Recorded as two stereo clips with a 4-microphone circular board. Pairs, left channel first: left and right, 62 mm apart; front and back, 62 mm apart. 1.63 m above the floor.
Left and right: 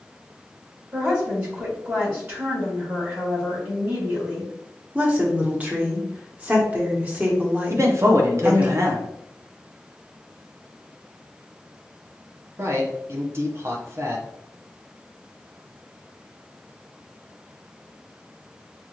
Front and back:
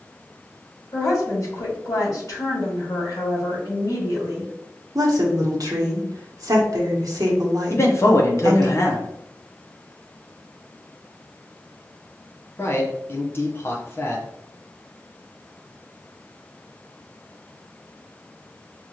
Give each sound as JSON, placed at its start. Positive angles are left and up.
{"t": 0.9, "sound": "a woman speaking", "azimuth_deg": -35, "distance_m": 2.0}
{"t": 5.0, "sound": "a woman speaking", "azimuth_deg": -155, "distance_m": 1.1}
{"t": 7.7, "sound": "a man speaking", "azimuth_deg": -45, "distance_m": 0.9}
{"t": 12.6, "sound": "a man speaking", "azimuth_deg": -45, "distance_m": 1.0}